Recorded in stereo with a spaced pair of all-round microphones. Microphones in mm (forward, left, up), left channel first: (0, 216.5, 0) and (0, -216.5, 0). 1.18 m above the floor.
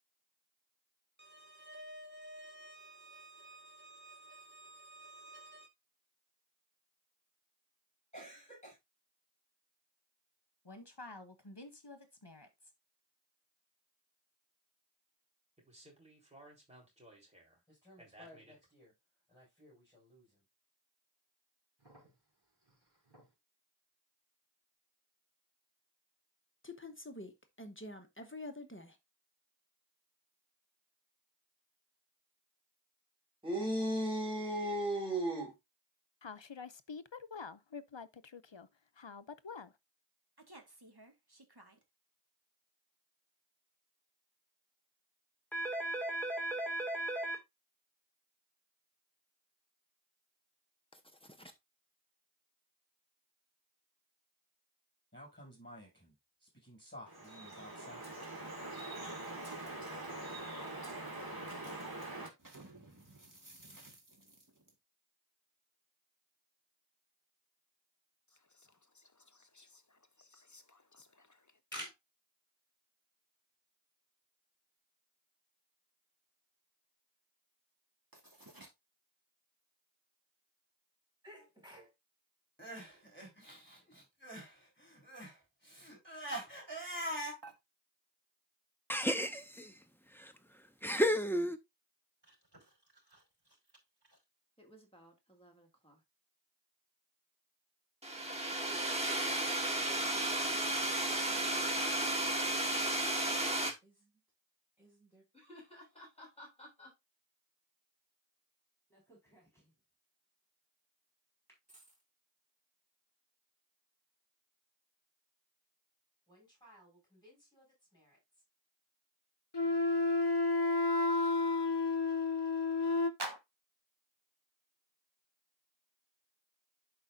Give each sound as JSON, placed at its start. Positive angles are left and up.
{"t": 1.2, "sound": "a violin", "side_deg": -25, "distance_m": 1.0}
{"t": 8.1, "sound": "a cough", "side_deg": 15, "distance_m": 6.5}
{"t": 10.7, "sound": "a woman speaking", "side_deg": 60, "distance_m": 1.0}
{"t": 15.6, "sound": "a man speaking", "side_deg": -15, "distance_m": 4.0}
{"t": 17.7, "sound": "a man speaking", "side_deg": 10, "distance_m": 6.0}
{"t": 21.8, "sound": "a crack", "side_deg": -65, "distance_m": 4.0}
{"t": 26.6, "sound": "a woman speaking", "side_deg": 30, "distance_m": 0.9}
{"t": 33.4, "sound": "a shout", "side_deg": -10, "distance_m": 5.0}
{"t": 36.2, "sound": "a woman speaking", "side_deg": 80, "distance_m": 0.6}
{"t": 40.4, "sound": "a woman speaking", "side_deg": -60, "distance_m": 1.8}
{"t": 45.5, "sound": "a phone ringing", "side_deg": 5, "distance_m": 2.0}
{"t": 50.9, "sound": "writing", "side_deg": 15, "distance_m": 0.8}
{"t": 55.1, "sound": "a man speaking", "side_deg": 25, "distance_m": 7.0}
{"t": 57.1, "sound": "dripping", "side_deg": -55, "distance_m": 2.0}
{"t": 62.4, "sound": "an explosion", "side_deg": -45, "distance_m": 1.7}
{"t": 68.3, "sound": "whispering", "side_deg": 45, "distance_m": 0.7}
{"t": 71.7, "sound": "a camera shutter", "side_deg": 25, "distance_m": 4.5}
{"t": 78.1, "sound": "writing", "side_deg": -50, "distance_m": 2.5}
{"t": 81.2, "sound": "a sneeze", "side_deg": -10, "distance_m": 5.0}
{"t": 82.6, "sound": "crying", "side_deg": 25, "distance_m": 3.5}
{"t": 87.4, "sound": "dishes clattering", "side_deg": -75, "distance_m": 1.1}
{"t": 88.9, "sound": "a gasp", "side_deg": 5, "distance_m": 0.6}
{"t": 92.2, "sound": "chewing", "side_deg": -60, "distance_m": 5.0}
{"t": 94.6, "sound": "a woman speaking", "side_deg": 15, "distance_m": 2.0}
{"t": 98.0, "sound": "a hair dryer", "side_deg": -15, "distance_m": 1.4}
{"t": 103.8, "sound": "a woman speaking", "side_deg": -5, "distance_m": 5.0}
{"t": 105.3, "sound": "laughter", "side_deg": 15, "distance_m": 7.0}
{"t": 108.9, "sound": "a crack", "side_deg": 5, "distance_m": 5.0}
{"t": 111.7, "sound": "a dropped coin", "side_deg": -15, "distance_m": 5.0}
{"t": 116.3, "sound": "a woman speaking", "side_deg": 10, "distance_m": 7.0}
{"t": 119.5, "sound": "a flute", "side_deg": 65, "distance_m": 0.7}
{"t": 123.2, "sound": "a clap", "side_deg": -65, "distance_m": 1.2}